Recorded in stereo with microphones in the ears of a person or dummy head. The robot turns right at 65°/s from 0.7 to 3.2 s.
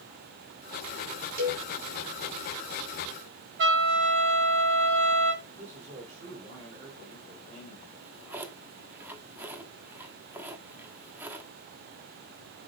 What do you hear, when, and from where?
1.4 s a cowbell: 60° right (ahead or behind), 2.5 m; by 1.6 s 40° right (ahead or behind), 2.5 m
3.6 s a trumpet: 60° right (ahead or behind), 1.7 m
5.4 s a man speaking: 40° right (ahead or behind), 3.5 m
7.8 s a drawer: 10° right (ahead or behind), 1.1 m